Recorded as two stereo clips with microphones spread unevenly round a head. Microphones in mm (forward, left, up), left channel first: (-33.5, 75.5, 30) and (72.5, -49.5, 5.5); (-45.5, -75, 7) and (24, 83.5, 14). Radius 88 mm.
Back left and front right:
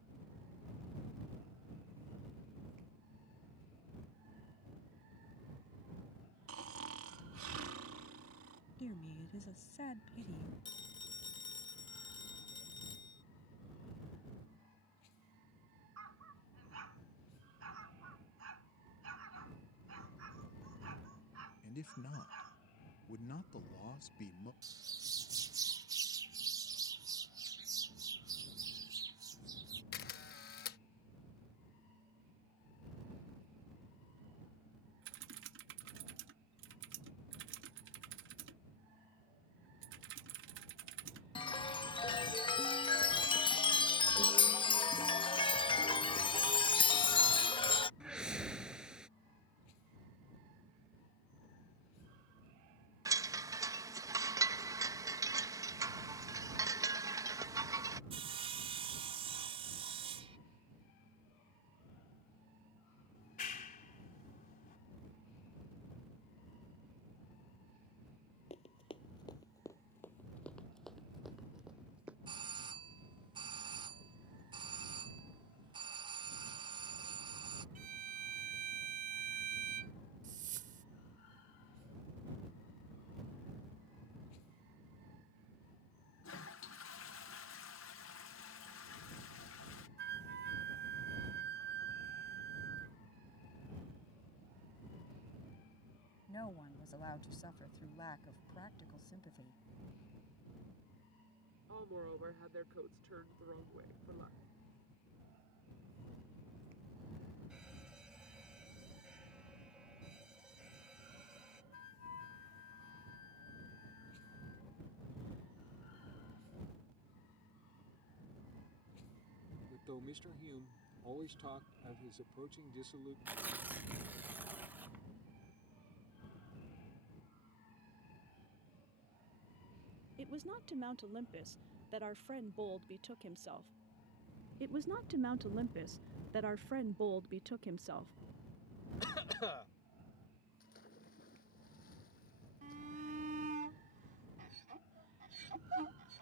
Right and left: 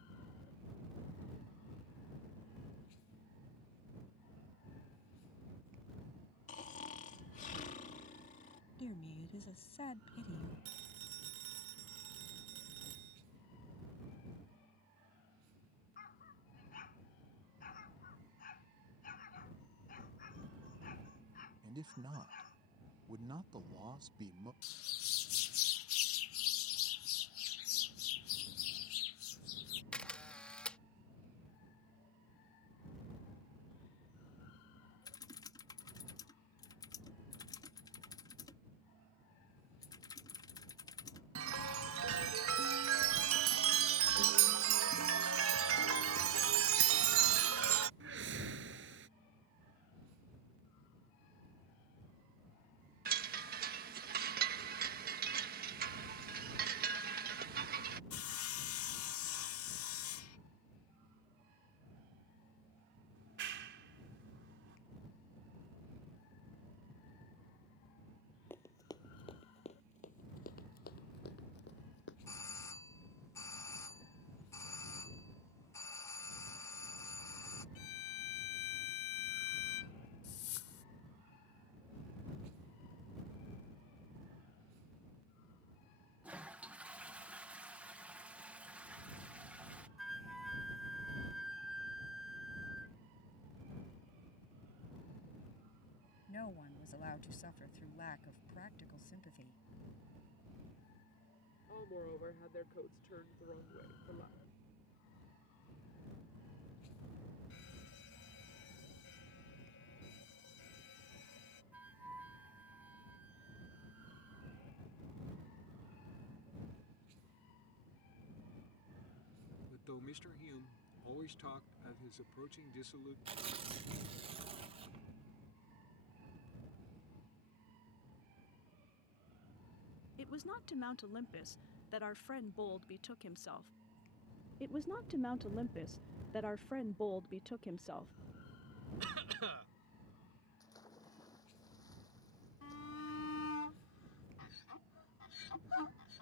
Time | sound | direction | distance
6.5 | snoring | 65° right | ?
8.8 | a woman speaking | 175° right | ?
10.7 | a phone ringing | 70° left | ?
16.0 | a dog barking | 65° right | ?
21.6 | a man speaking | 125° left | ?
24.6 | a bird | 120° right | ?
29.9 | a camera shutter | 160° left | ?
35.0 | typing on a keyboard | 45° right | ?
41.4 | a chime | 70° left | ?
48.0 | a whoosh | 35° left | ?
53.0 | a chime | 25° left | ?
58.1 | sawing | 110° right | ?
63.1 | a clap | 90° left | ?
68.5 | running footsteps | 170° left | ?
72.3 | a doorbell | 55° right | ?
77.8 | a violin | 100° right | ?
80.2 | a whoosh | 100° right | ?
86.2 | a toilet flushing | 150° left | ?
90.0 | a flute | 20° right | ?
96.3 | a woman speaking | 160° right | ?
101.7 | a woman speaking | 65° right | ?
107.5 | a fire alarm | 135° right | ?
111.7 | a flute | 150° left | ?
119.7 | a man speaking | 115° right | ?
123.2 | tearing paper | 35° left | ?
130.2 | a woman speaking | 105° right | ?
134.6 | a woman speaking | 25° right | ?
139.0 | a cough | 60° left | ?
140.6 | a splash | 175° left | ?
142.6 | a shout | 100° right | ?